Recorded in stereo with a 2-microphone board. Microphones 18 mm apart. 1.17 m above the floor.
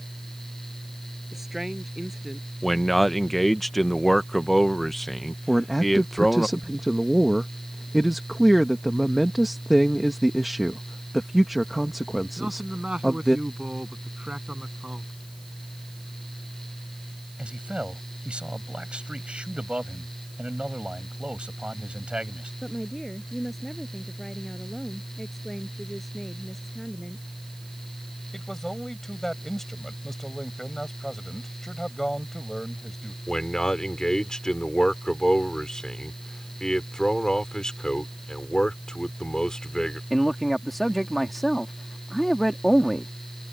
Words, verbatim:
A strange incident. When not engaged in the work of overseeing, for an active participant in the war, it is clear that the momentous thing is the issue, the future consequences. Nothing the matter of with the you, Bo, but the crack on the conch. As he fell, he saw a black streak shoot above him, and another line close upon his antagonist. But my dear, you must never think of riding out alone, exclaimed the dismayed Missus Condiment. It was only to that instrument Mister Lincoln, as president, should have gone to learn his duty. When not engaged in the work of overseeing, he had thrown off his coat and worked with the most vigor. In looking up the subject myself, I have read only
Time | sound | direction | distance
1.3 | a woman speaking | 20° right (ahead or behind) | ?
2.6 | a man speaking | 5° left (ahead or behind) | ?
5.5 | a man speaking | 5° right (ahead or behind) | ?
12.4 | a man speaking | 65° right (ahead or behind) | ?
17.4 | a man speaking | 75° right (ahead or behind) | ?
22.6 | a woman speaking | 5° left (ahead or behind) | ?
28.3 | a man speaking | 15° left (ahead or behind) | ?
33.3 | a man speaking | 45° left (ahead or behind) | ?
40.1 | a man speaking | 5° left (ahead or behind) | ?